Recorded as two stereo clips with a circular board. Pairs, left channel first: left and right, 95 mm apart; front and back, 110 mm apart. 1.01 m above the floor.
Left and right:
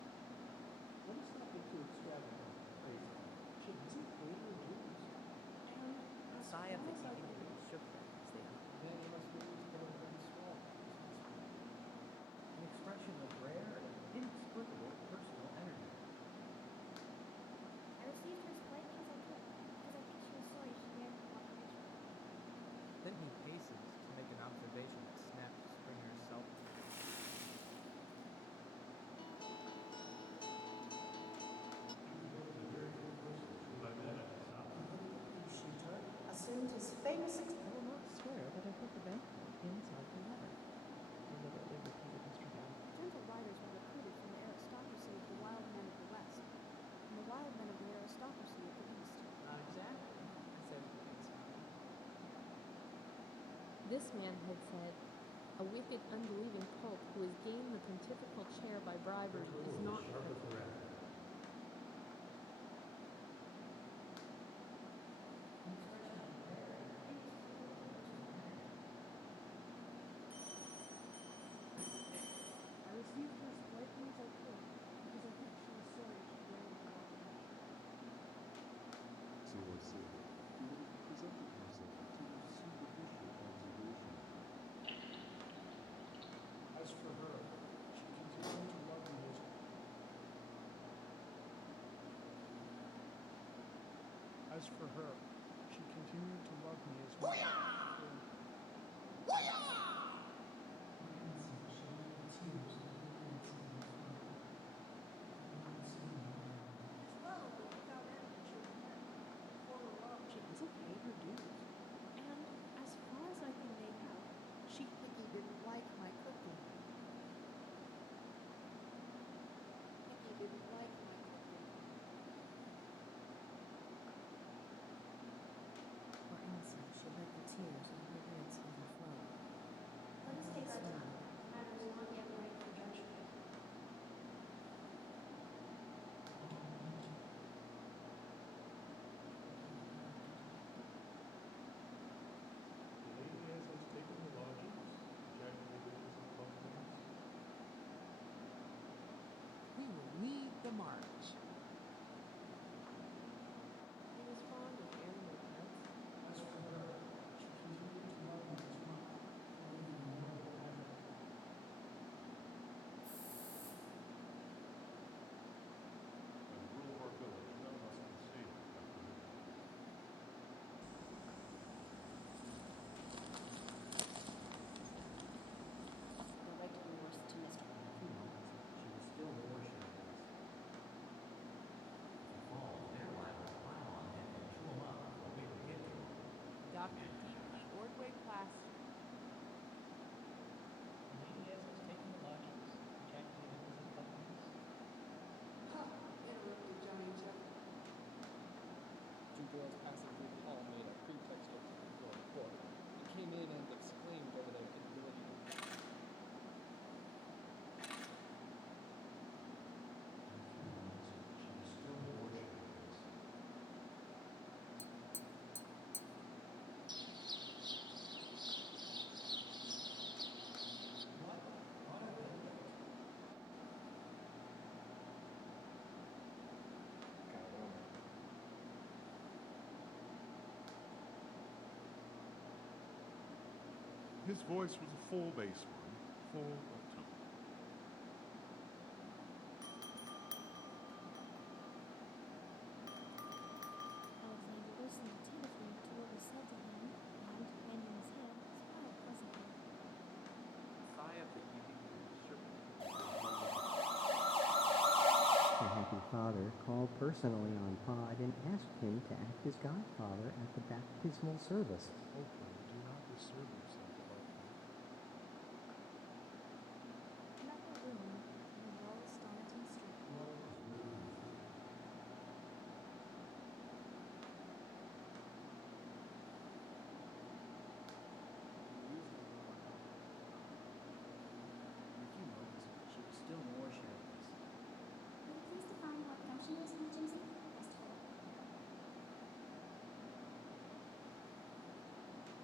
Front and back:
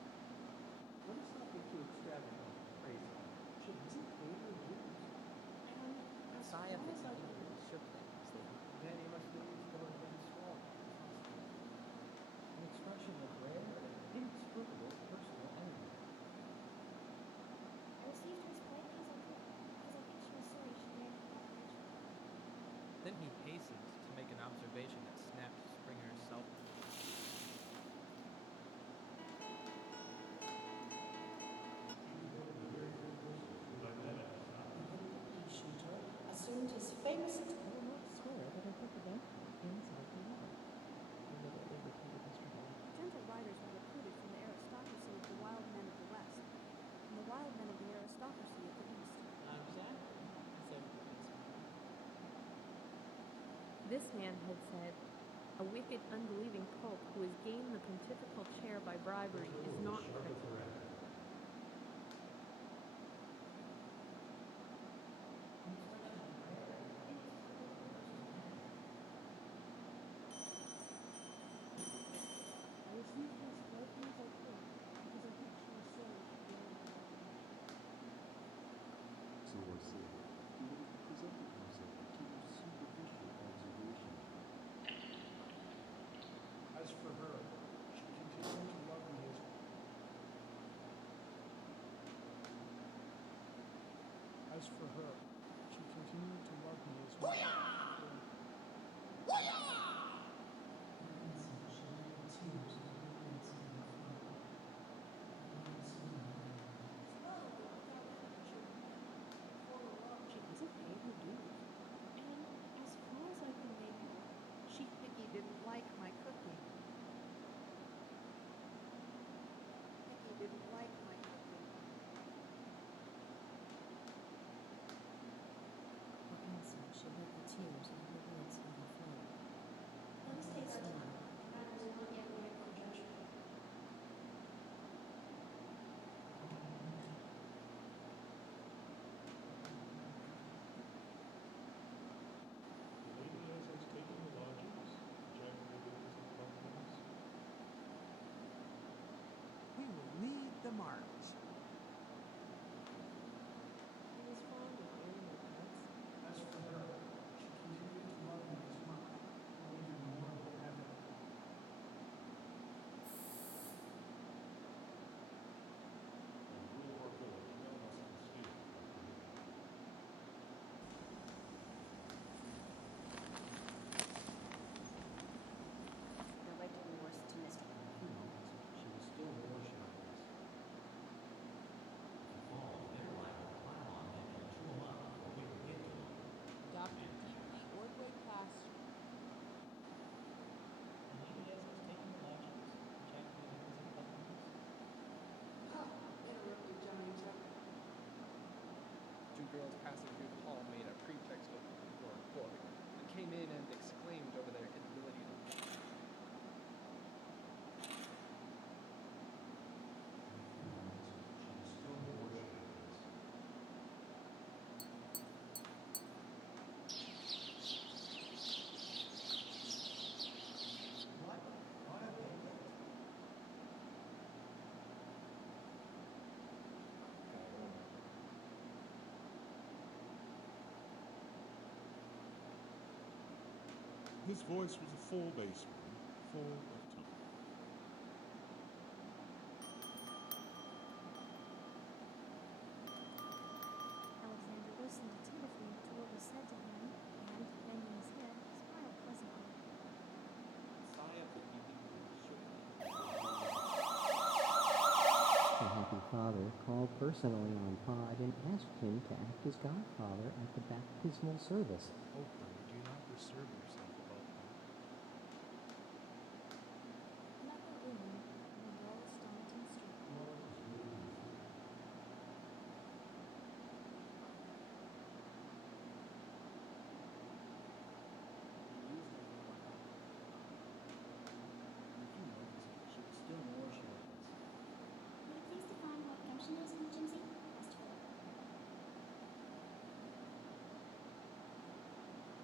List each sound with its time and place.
1.1 s a man speaking: 65° left, 2.5 m
3.6 s a woman speaking: 55° left, 3 m
6.4 s a man speaking: 145° left, 0.8 m
8.7 s a man speaking: 100° right, 4 m
12.6 s a man speaking: 155° right, 1.9 m
18.0 s a woman speaking: 15° left, 2.0 m
23.0 s a man speaking: 90° left, 0.6 m
26.6 s a splash: 25° right, 3 m
29.2 s a guitar: 70° left, 0.5 m
32.0 s a man speaking: 5° left, 10 m
34.7 s a woman speaking: 150° right, 3.5 m
37.6 s a woman speaking: 10° right, 0.9 m
42.9 s a woman speaking: 120° left, 0.9 m
49.4 s a woman speaking: 145° left, 3 m
53.9 s a woman speaking: 70° left, 0.8 m
59.3 s a man speaking: 25° left, 4.5 m
65.6 s a man speaking: 35° left, 6.5 m
70.3 s a bell: 15° right, 6 m
72.8 s a woman speaking: straight behind, 1.4 m
79.5 s a man speaking: 140° right, 1.9 m
84.8 s keys jangling: 90° right, 5 m
86.7 s a man speaking: 100° left, 3.5 m
88.4 s a pop: 135° left, 2.0 m
94.5 s a man speaking: 10° right, 0.5 m
97.2 s a shout: 45° right, 1.6 m
101.0 s a woman speaking: 15° left, 7 m
107.0 s a woman speaking: 10° right, 3.5 m
110.3 s a woman speaking: straight behind, 2.0 m
115.0 s a woman speaking: 75° left, 0.9 m
120.1 s a woman speaking: 115° left, 2 m
126.3 s a woman speaking: 25° right, 1.7 m
130.2 s a woman speaking: 15° right, 7 m
136.2 s a drawer: 70° right, 3 m
143.0 s a man speaking: 30° left, 3 m
149.8 s a woman speaking: 60° right, 0.6 m
154.2 s a woman speaking: 165° left, 1.2 m
156.2 s a man speaking: 85° right, 7 m
163.0 s a hiss: 35° right, 7.5 m
166.5 s a man speaking: 15° left, 2.5 m
170.8 s crumpling: 100° right, 1.4 m
176.4 s a woman speaking: 65° left, 2 m
177.8 s a man speaking: 155° right, 2 m
182.2 s a man speaking: 20° left, 7 m
186.6 s a woman speaking: 20° right, 0.7 m
191.1 s a man speaking: 170° right, 3.5 m
195.7 s a woman speaking: 50° right, 4.5 m
199.3 s a man speaking: 85° right, 1.1 m
205.5 s a camera shutter: 170° left, 3.5 m
210.3 s a man speaking: 50° left, 8.5 m
214.8 s tapping: 25° left, 0.6 m
216.9 s a bird: 90° right, 1.0 m
221.2 s a man speaking: 60° right, 5.5 m
227.3 s a man speaking: 175° right, 1.5 m
234.2 s a man speaking: 10° right, 0.7 m
239.6 s a doorbell: 45° right, 1.4 m
244.2 s a woman speaking: 115° left, 1.1 m
250.8 s a man speaking: 165° right, 1.9 m
252.8 s a siren: 100° left, 4.5 m; by 255.5 s 75° left, 5 m
255.6 s a man speaking: 145° left, 0.7 m
262.1 s a man speaking: 90° left, 0.7 m
267.4 s a woman speaking: 35° right, 1.5 m
270.1 s a man speaking: 30° left, 8 m
278.7 s a man speaking: 125° right, 1.6 m
281.9 s a man speaking: straight behind, 2 m
285.3 s a woman speaking: 30° left, 3.5 m